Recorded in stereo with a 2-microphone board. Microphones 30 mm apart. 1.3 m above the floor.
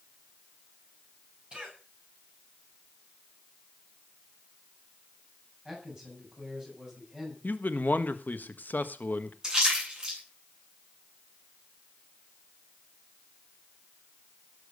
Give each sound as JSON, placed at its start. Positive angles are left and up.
{"t": 1.5, "sound": "a cough", "side_deg": -30, "distance_m": 8.0}
{"t": 5.7, "sound": "a man speaking", "side_deg": -20, "distance_m": 8.5}
{"t": 7.4, "sound": "a man speaking", "side_deg": 75, "distance_m": 1.4}
{"t": 9.4, "sound": "a splash", "side_deg": -25, "distance_m": 9.0}